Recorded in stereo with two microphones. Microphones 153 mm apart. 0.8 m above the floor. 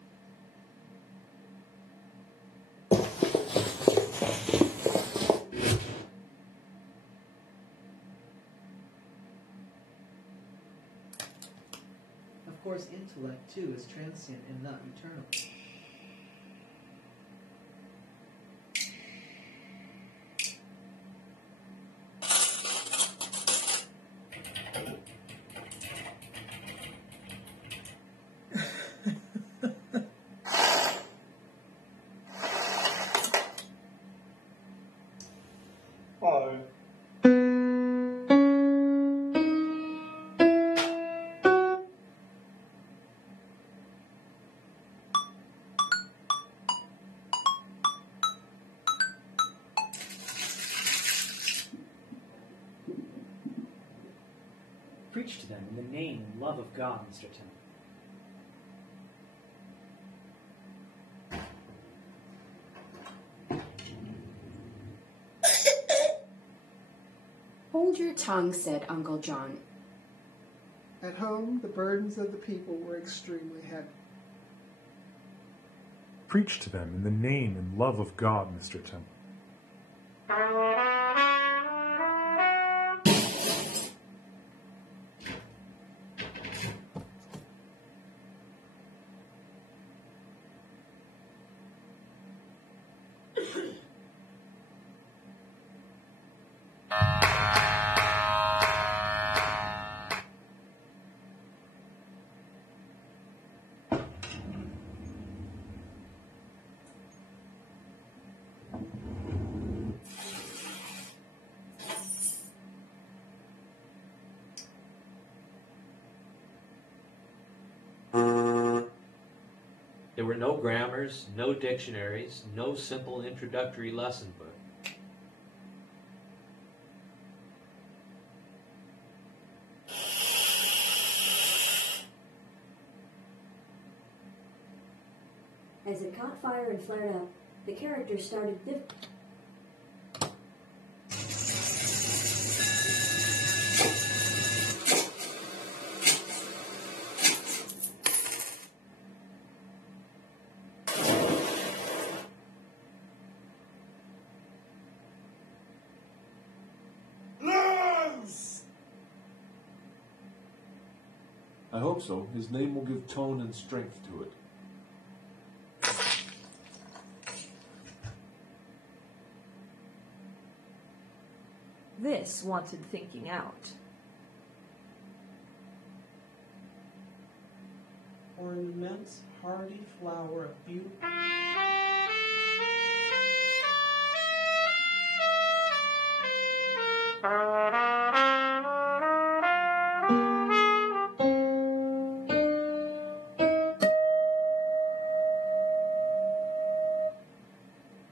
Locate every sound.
2.9 s running footsteps: 45° left (ahead or behind), 1.4 m; by 5.4 s 35° right (ahead or behind), 1.2 m
5.5 s a whoosh: 85° left, 4 m
11.1 s a crack: 35° right (ahead or behind), 1.0 m
12.5 s a man speaking: 60° right (ahead or behind), 1.6 m
15.3 s dripping: 70° left (ahead or behind), 4 m
22.2 s cutlery clinking: 35° left (ahead or behind), 0.6 m
24.3 s typing on a keyboard: 85° left, 4 m
28.5 s a giggle: 20° right (ahead or behind), 0.8 m
30.5 s a rattle: 20° right (ahead or behind), 0.6 m
35.2 s laughter: 45° right (ahead or behind), 1.9 m
37.2 s a piano: centre (ahead or behind), 1.0 m
40.8 s a clap: 75° left (ahead or behind), 3 m
45.1 s a ringtone: 35° left (ahead or behind), 0.6 m
49.9 s crumpling: 80° right, 1.4 m
51.7 s boiling: 70° left (ahead or behind), 4 m
55.1 s a man speaking: 60° right (ahead or behind), 2.0 m
61.3 s a sliding door: 25° right (ahead or behind), 2 m
63.5 s a drawer: 80° left, 1.1 m
65.4 s a baby crying: 5° right (ahead or behind), 0.6 m
67.7 s a woman speaking: 10° right (ahead or behind), 1.4 m
71.0 s a woman speaking: 25° left (ahead or behind), 1.5 m
76.3 s a man speaking: 15° left (ahead or behind), 0.6 m
80.3 s a trumpet: 80° left, 2.5 m
83.0 s breaking glass: 75° right (ahead or behind), 2.5 m
85.2 s a cupboard door: 85° left, 4 m
87.0 s a squeak: 5° right (ahead or behind), 0.5 m
93.4 s a cough: 65° left (ahead or behind), 3 m
96.9 s a clap: 10° right (ahead or behind), 0.5 m
103.9 s a drawer: 15° right (ahead or behind), 1.4 m
110.0 s tearing paper: 60° left (ahead or behind), 2 m
111.8 s keys jangling: 80° left, 3 m
114.6 s a clink: 45° left (ahead or behind), 1.8 m
118.1 s typing on a keyboard: 55° left (ahead or behind), 1.0 m
120.2 s a man speaking: 10° left (ahead or behind), 1.4 m
124.8 s a finger snap: 40° left (ahead or behind), 1.1 m
129.9 s a hiss: 70° right (ahead or behind), 3.5 m
135.8 s a woman speaking: 65° right (ahead or behind), 2 m
138.9 s a microwave: 35° right (ahead or behind), 0.5 m
141.1 s a dropped coin: 70° right (ahead or behind), 1.1 m
143.7 s chopping: 80° right, 3.5 m
147.3 s a dropped coin: 75° right (ahead or behind), 1.0 m
150.9 s a splash: 65° left (ahead or behind), 3.5 m
157.4 s a shout: 70° right (ahead or behind), 3 m
161.7 s a man speaking: 35° right (ahead or behind), 1.6 m
165.8 s a splash: 10° left (ahead or behind), 0.9 m
172.0 s a woman speaking: 15° right (ahead or behind), 0.7 m
178.4 s a woman speaking: 70° left (ahead or behind), 4.5 m
181.0 s a trumpet: 75° left (ahead or behind), 1.5 m
187.2 s a trumpet: 5° left (ahead or behind), 0.6 m
190.1 s a piano: 45° right (ahead or behind), 2.5 m
193.8 s a guitar: 30° left (ahead or behind), 0.9 m